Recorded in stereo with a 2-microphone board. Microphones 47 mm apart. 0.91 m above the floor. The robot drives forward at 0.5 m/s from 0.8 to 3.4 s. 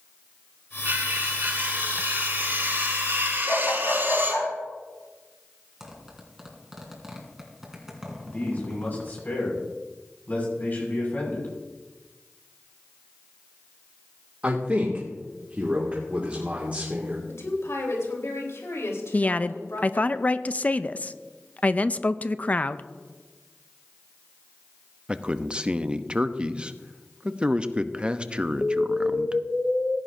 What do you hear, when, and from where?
0.8 s cutlery clinking: 45° right (ahead or behind), 5.5 m; by 4.4 s 55° right (ahead or behind), 4.5 m
3.5 s a dog barking: 60° left (ahead or behind), 8 m
5.8 s a zipper: 10° right (ahead or behind), 3.5 m
8.2 s a man speaking: 40° left (ahead or behind), 6 m
14.4 s a man speaking: 30° right (ahead or behind), 2 m
17.3 s a woman speaking: 80° left, 4 m
19.1 s a woman speaking: 35° left (ahead or behind), 0.6 m
25.1 s a man speaking: 20° right (ahead or behind), 0.8 m
28.6 s an explosion: 15° left (ahead or behind), 0.9 m